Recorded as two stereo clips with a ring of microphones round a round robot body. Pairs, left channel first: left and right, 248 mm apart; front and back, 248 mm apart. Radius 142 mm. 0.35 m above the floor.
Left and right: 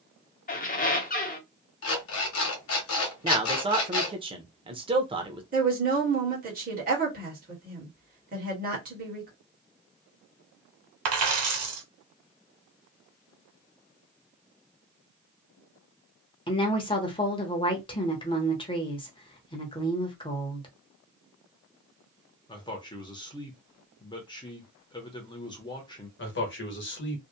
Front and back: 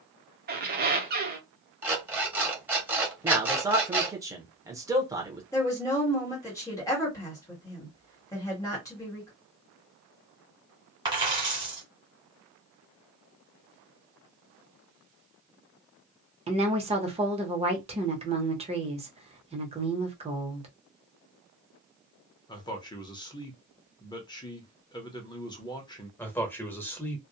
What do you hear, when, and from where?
0.5 s a squeak: 140° left, 1.0 m
1.8 s an alarm clock: 100° left, 1.4 m
3.2 s a man speaking: 125° right, 0.8 m
5.5 s a woman speaking: 70° right, 1.5 m
11.1 s a dropped coin: 105° right, 1.3 m
16.5 s a woman speaking: 140° left, 1.0 m
22.5 s a man speaking: 45° left, 0.9 m
26.2 s a man speaking: 80° left, 1.2 m